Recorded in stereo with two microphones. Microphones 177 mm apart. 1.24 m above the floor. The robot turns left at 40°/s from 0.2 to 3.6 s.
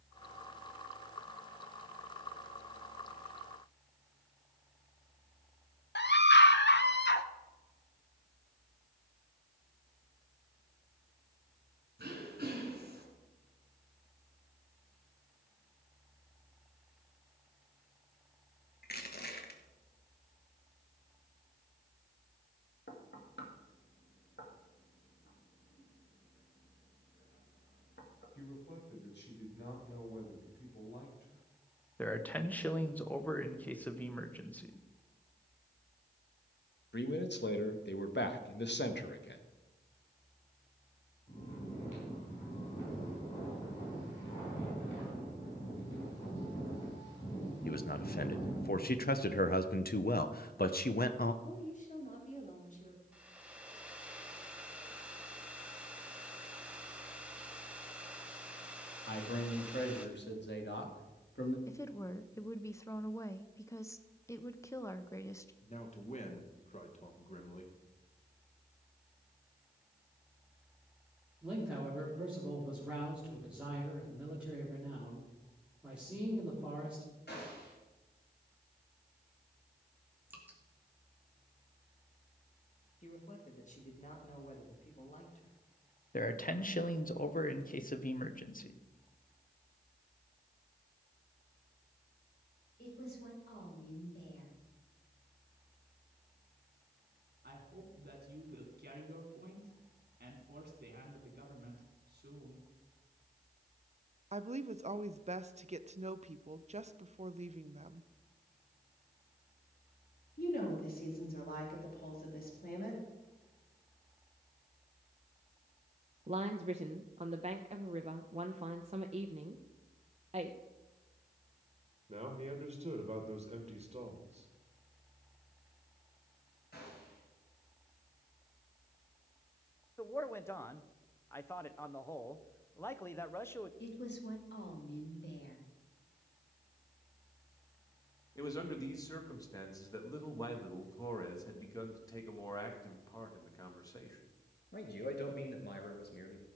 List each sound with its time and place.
6.0 s a scream: 80° left, 0.9 m
12.0 s throat clearing: 65° right (ahead or behind), 3 m
18.8 s crushing: 65° left (ahead or behind), 1.3 m
22.9 s knocking: 80° left, 2 m
28.4 s a man speaking: 80° left, 5 m
32.0 s a man speaking: 10° left (ahead or behind), 1.0 m
36.9 s a man speaking: 85° left, 1.1 m
41.3 s snoring: 40° left (ahead or behind), 6.5 m
47.6 s a man speaking: 60° left (ahead or behind), 0.8 m
51.4 s a woman speaking: 45° left (ahead or behind), 3 m
53.1 s a hair dryer: 5° right (ahead or behind), 1.1 m
59.1 s a man speaking: 85° left, 2.0 m
61.7 s a woman speaking: 15° left (ahead or behind), 0.7 m
65.6 s a man speaking: 40° left (ahead or behind), 1.8 m
71.4 s a man speaking: 5° right (ahead or behind), 3 m
77.3 s a gunshot: 70° left (ahead or behind), 3.5 m
80.3 s dripping: 10° right (ahead or behind), 2 m
83.0 s a man speaking: 45° left (ahead or behind), 2.0 m
86.1 s a man speaking: 50° left (ahead or behind), 0.8 m
92.8 s a woman speaking: 65° left (ahead or behind), 5 m
97.4 s a woman speaking: 65° right (ahead or behind), 3.5 m
104.3 s a woman speaking: 40° right (ahead or behind), 0.6 m
110.4 s a woman speaking: 60° left (ahead or behind), 2.5 m
116.3 s a woman speaking: 35° right (ahead or behind), 0.6 m
122.1 s a man speaking: 35° right (ahead or behind), 1.2 m
126.7 s a gunshot: 65° left (ahead or behind), 3.5 m
130.0 s a man speaking: 15° left (ahead or behind), 0.6 m
133.8 s a woman speaking: 80° left, 1.8 m
138.3 s a man speaking: 20° left (ahead or behind), 1.7 m
144.7 s a man speaking: 65° left (ahead or behind), 1.3 m